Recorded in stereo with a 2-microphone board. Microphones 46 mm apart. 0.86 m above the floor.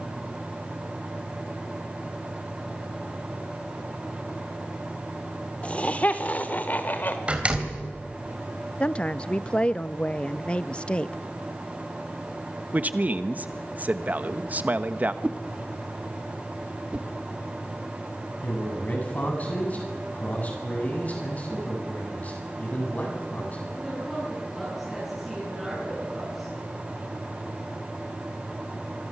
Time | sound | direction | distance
5.6 | laughter | 25° left (ahead or behind) | 2 m
7.3 | a door slam | 30° right (ahead or behind) | 3.5 m
8.8 | a woman speaking | 25° left (ahead or behind) | 0.6 m
12.7 | a man speaking | 40° right (ahead or behind) | 1.2 m
15.2 | a whoosh | 30° right (ahead or behind) | 1.2 m
18.4 | a man speaking | 35° left (ahead or behind) | 8 m
23.8 | a woman speaking | 5° right (ahead or behind) | 9 m